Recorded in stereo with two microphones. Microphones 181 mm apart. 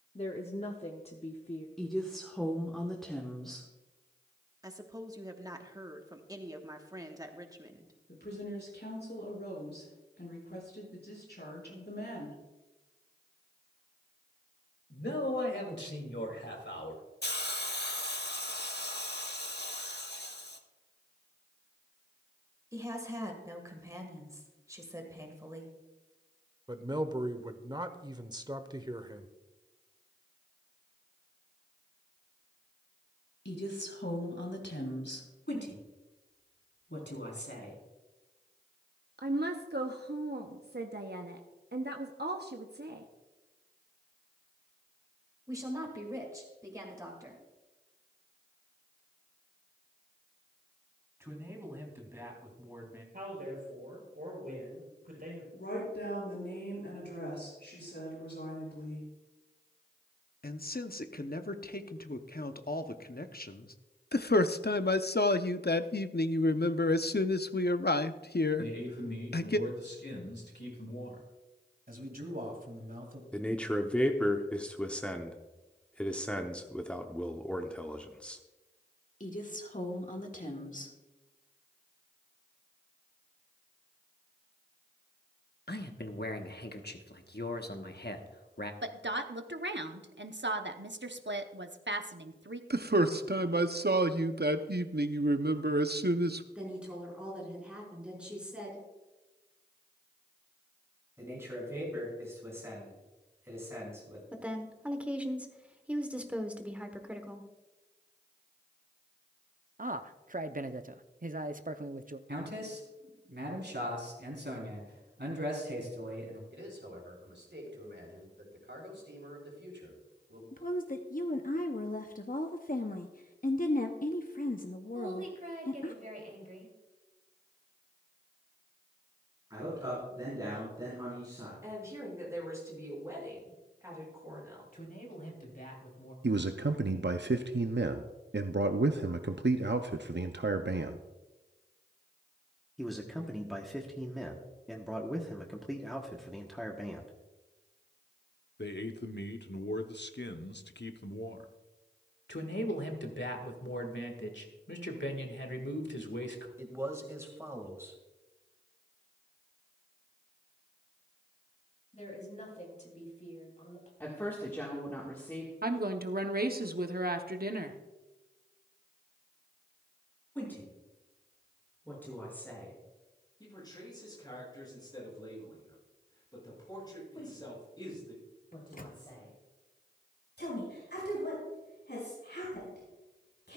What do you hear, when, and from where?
0.1 s a woman speaking: 35° left (ahead or behind), 0.7 m
1.8 s a woman speaking: centre (ahead or behind), 1.1 m
4.6 s a woman speaking: 20° right (ahead or behind), 1.1 m
8.1 s a woman speaking: 65° left (ahead or behind), 5.5 m
14.9 s a man speaking: 80° left, 2.5 m
17.2 s a hiss: 65° left (ahead or behind), 1.0 m
22.7 s a woman speaking: 15° right (ahead or behind), 1.6 m
26.7 s a man speaking: 25° right (ahead or behind), 0.8 m
33.5 s a woman speaking: 85° left, 2 m
35.5 s a woman speaking: 75° left (ahead or behind), 4 m
39.2 s a woman speaking: 65° right (ahead or behind), 0.7 m
45.5 s a woman speaking: 20° right (ahead or behind), 2 m
51.2 s a man speaking: 15° right (ahead or behind), 2.5 m
53.1 s a man speaking: 55° right (ahead or behind), 6 m
55.5 s a woman speaking: 80° left, 6 m
60.4 s a man speaking: 55° left (ahead or behind), 0.7 m
64.1 s a man speaking: 65° left (ahead or behind), 0.5 m
68.6 s a man speaking: 80° left, 4.5 m
71.9 s a man speaking: 55° right (ahead or behind), 2.5 m
73.3 s a man speaking: 5° left (ahead or behind), 0.7 m
79.2 s a woman speaking: 45° left (ahead or behind), 1.7 m
85.7 s a man speaking: 65° left (ahead or behind), 1.1 m
88.8 s a woman speaking: 85° right, 0.8 m
92.7 s a man speaking: 65° right (ahead or behind), 0.7 m
96.5 s a woman speaking: 5° right (ahead or behind), 5 m
101.2 s a man speaking: 15° right (ahead or behind), 6 m
104.3 s a woman speaking: 5° right (ahead or behind), 1.1 m
109.8 s a man speaking: 50° right (ahead or behind), 0.6 m
112.3 s a man speaking: 75° right (ahead or behind), 4 m
116.5 s a man speaking: 85° right, 4 m
120.5 s a woman speaking: 50° left (ahead or behind), 0.6 m
124.9 s a woman speaking: 50° right (ahead or behind), 3 m
129.5 s a man speaking: 20° right (ahead or behind), 4.5 m
131.6 s a woman speaking: 15° right (ahead or behind), 6.5 m
134.7 s a man speaking: 50° left (ahead or behind), 3.5 m
136.2 s a man speaking: 75° right (ahead or behind), 0.5 m
142.8 s a man speaking: centre (ahead or behind), 1.0 m
148.6 s a man speaking: 75° left (ahead or behind), 0.8 m
152.3 s a man speaking: 85° left, 1.7 m
156.6 s a man speaking: 15° right (ahead or behind), 1.9 m
161.9 s a woman speaking: 40° left (ahead or behind), 3 m
164.0 s a woman speaking: 10° left (ahead or behind), 1.6 m
165.6 s a woman speaking: 55° right (ahead or behind), 0.8 m
170.3 s a woman speaking: 10° left (ahead or behind), 6.5 m
173.4 s a man speaking: 20° left (ahead or behind), 6.5 m
177.2 s a woman speaking: 25° left (ahead or behind), 3 m
178.5 s a microwave: 50° left (ahead or behind), 0.7 m
180.4 s a woman speaking: 70° left (ahead or behind), 5.5 m